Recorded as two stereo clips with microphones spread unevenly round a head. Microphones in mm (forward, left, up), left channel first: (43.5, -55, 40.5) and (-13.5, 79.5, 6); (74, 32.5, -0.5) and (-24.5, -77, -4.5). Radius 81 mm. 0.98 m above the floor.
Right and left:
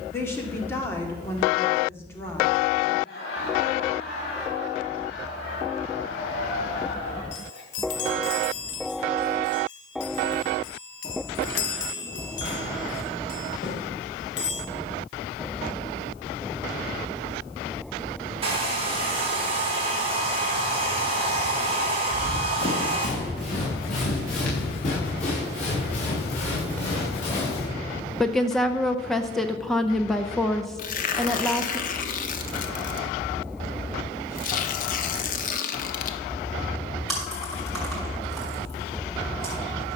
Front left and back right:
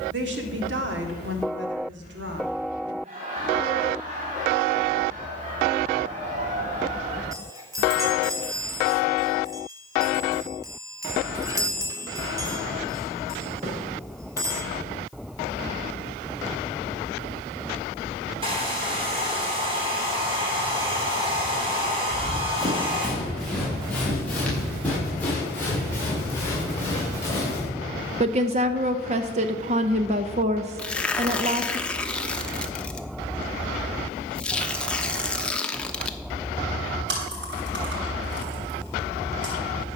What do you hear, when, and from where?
0.1 s a woman speaking: 145° right, 2 m
3.0 s laughter: 90° right, 2.5 m
7.3 s a chime: 65° right, 1.7 m
13.6 s a snare drum: 85° right, 3.5 m
18.4 s a hair dryer: 165° left, 2.5 m
22.1 s running footsteps: 45° right, 5.5 m; by 27.7 s 25° right, 7.5 m
28.2 s a woman speaking: 165° right, 0.6 m
30.8 s tearing paper: 35° right, 1.1 m
37.1 s chewing: 160° right, 5.5 m